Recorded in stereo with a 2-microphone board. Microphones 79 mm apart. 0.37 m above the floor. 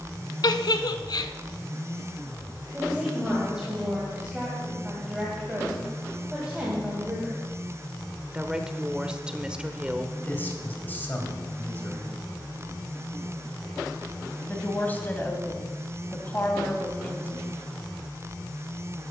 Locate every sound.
0.4 s a giggle: 65° left (ahead or behind), 0.6 m
2.7 s a woman speaking: 15° right (ahead or behind), 2.5 m
8.3 s a woman speaking: 10° right (ahead or behind), 0.9 m
10.2 s a man speaking: 25° left (ahead or behind), 2 m
14.5 s a woman speaking: 25° left (ahead or behind), 1.8 m